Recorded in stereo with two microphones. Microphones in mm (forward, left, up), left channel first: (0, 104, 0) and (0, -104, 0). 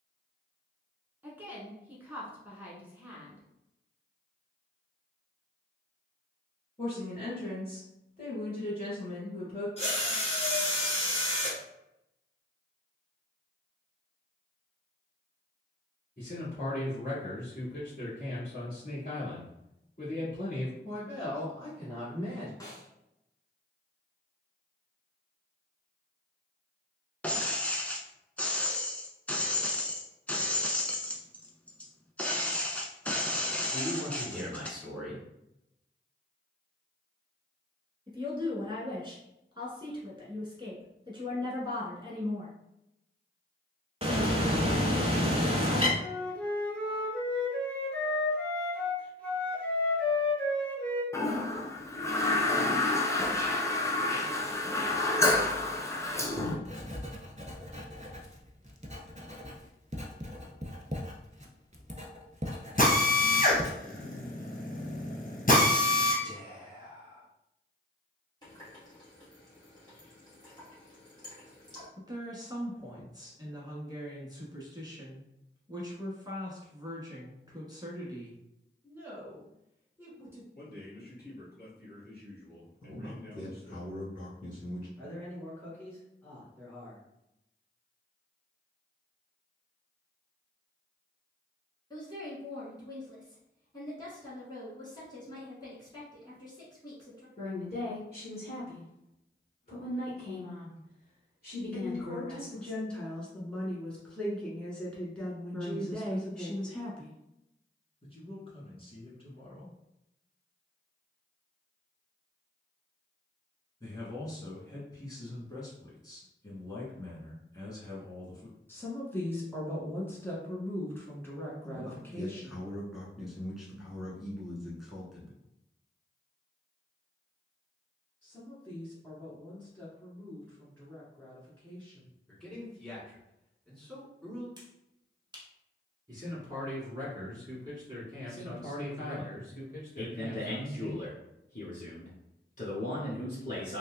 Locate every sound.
1.2 s a woman speaking: 10° right (ahead or behind), 1.1 m
6.8 s a woman speaking: 35° left (ahead or behind), 1.8 m
9.8 s a drill: 30° left (ahead or behind), 1.3 m
16.2 s a man speaking: 40° left (ahead or behind), 2.0 m
20.8 s a woman speaking: 15° left (ahead or behind), 1.4 m
22.6 s a snare drum: 20° left (ahead or behind), 0.8 m
27.2 s breaking glass: 5° left (ahead or behind), 0.5 m
33.7 s a man speaking: centre (ahead or behind), 1.4 m
38.1 s a woman speaking: 20° right (ahead or behind), 1.2 m
44.0 s a bird: 30° right (ahead or behind), 0.6 m
46.0 s a flute: 5° left (ahead or behind), 1.1 m
51.1 s a toilet flushing: 15° left (ahead or behind), 0.6 m
56.6 s writing: 35° right (ahead or behind), 0.5 m
62.8 s a drill: 40° left (ahead or behind), 1.2 m
66.2 s whispering: 20° right (ahead or behind), 1.7 m
68.4 s a running tap: 20° left (ahead or behind), 1.9 m
72.0 s a woman speaking: 20° right (ahead or behind), 1.1 m
78.8 s a woman speaking: 10° right (ahead or behind), 1.6 m
80.5 s a man speaking: 50° left (ahead or behind), 1.9 m
82.8 s a man speaking: 25° left (ahead or behind), 1.7 m
85.0 s a man speaking: 10° left (ahead or behind), 1.6 m
91.9 s a woman speaking: 20° left (ahead or behind), 1.1 m
97.4 s a woman speaking: 35° left (ahead or behind), 1.8 m
101.7 s a woman speaking: 5° left (ahead or behind), 1.2 m
105.5 s a woman speaking: 5° left (ahead or behind), 1.1 m
108.0 s a man speaking: 25° left (ahead or behind), 1.2 m
113.8 s a man speaking: 20° left (ahead or behind), 1.3 m
118.7 s a woman speaking: 10° left (ahead or behind), 1.1 m
121.6 s a man speaking: centre (ahead or behind), 1.1 m
128.2 s a woman speaking: 10° left (ahead or behind), 1.3 m
132.3 s a man speaking: 5° left (ahead or behind), 1.7 m
134.6 s a finger snap: 20° right (ahead or behind), 0.9 m
136.1 s a man speaking: 20° right (ahead or behind), 1.4 m
138.2 s a man speaking: 45° left (ahead or behind), 1.7 m
140.0 s a man speaking: 40° left (ahead or behind), 1.4 m